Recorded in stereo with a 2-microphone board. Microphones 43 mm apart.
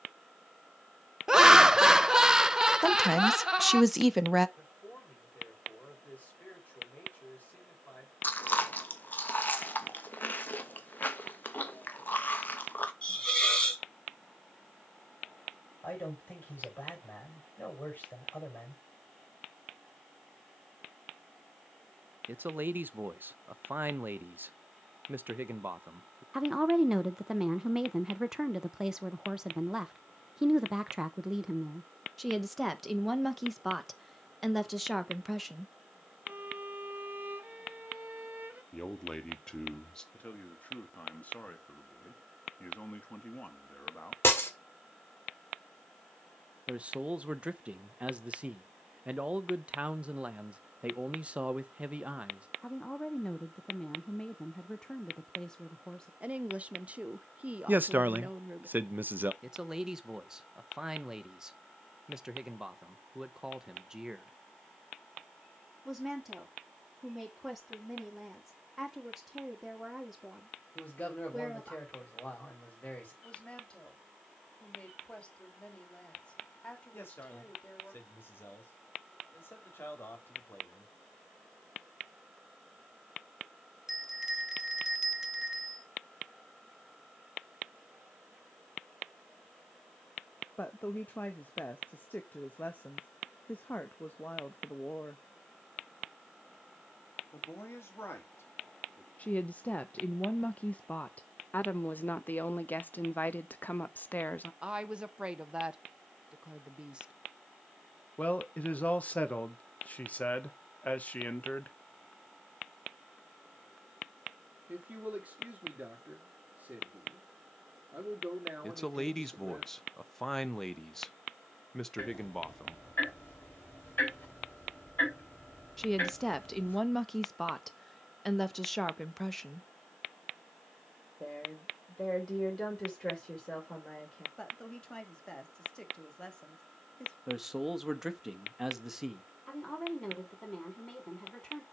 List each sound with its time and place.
1.3 s laughter: 15° right (ahead or behind), 0.5 m
2.8 s a woman speaking: 5° right (ahead or behind), 0.7 m
4.6 s a man speaking: 35° left (ahead or behind), 4 m
8.2 s chewing: 45° left (ahead or behind), 1.0 m
13.0 s a hiss: 20° left (ahead or behind), 3 m
15.8 s a man speaking: 50° left (ahead or behind), 5 m
22.3 s a man speaking: 55° right (ahead or behind), 0.5 m
26.3 s a woman speaking: 15° right (ahead or behind), 0.7 m
32.2 s a woman speaking: centre (ahead or behind), 1.0 m
36.2 s a violin: 45° right (ahead or behind), 0.9 m
38.7 s a man speaking: 20° left (ahead or behind), 1.4 m
40.1 s a man speaking: 35° left (ahead or behind), 1.6 m
44.2 s breaking glass: 70° left (ahead or behind), 1.9 m
46.7 s a man speaking: 30° right (ahead or behind), 0.8 m
52.6 s a woman speaking: 15° left (ahead or behind), 0.7 m
56.2 s a woman speaking: 30° right (ahead or behind), 0.7 m
57.7 s a man speaking: 50° right (ahead or behind), 0.6 m
59.4 s a man speaking: 15° right (ahead or behind), 0.8 m
65.8 s a woman speaking: centre (ahead or behind), 2 m
70.8 s a man speaking: 35° left (ahead or behind), 4 m
73.2 s a woman speaking: 25° left (ahead or behind), 3.5 m
76.9 s a man speaking: 60° left (ahead or behind), 3 m
83.9 s a bell: 10° right (ahead or behind), 0.9 m
90.6 s a woman speaking: 40° left (ahead or behind), 0.8 m
97.3 s a man speaking: 70° left (ahead or behind), 2.5 m
99.2 s a woman speaking: 35° left (ahead or behind), 0.6 m
101.5 s a woman speaking: 45° left (ahead or behind), 0.7 m
104.6 s a woman speaking: 25° right (ahead or behind), 0.8 m
108.2 s a man speaking: 35° left (ahead or behind), 1.0 m
114.7 s a man speaking: 40° right (ahead or behind), 1.7 m
118.6 s a man speaking: 10° left (ahead or behind), 0.7 m
122.0 s ticking: 55° left (ahead or behind), 4 m
125.8 s a woman speaking: 5° left (ahead or behind), 0.8 m
131.2 s a woman speaking: 20° left (ahead or behind), 3 m
134.4 s a woman speaking: 20° left (ahead or behind), 1.9 m
137.3 s a man speaking: 10° right (ahead or behind), 1.1 m
139.5 s a woman speaking: 20° left (ahead or behind), 3.5 m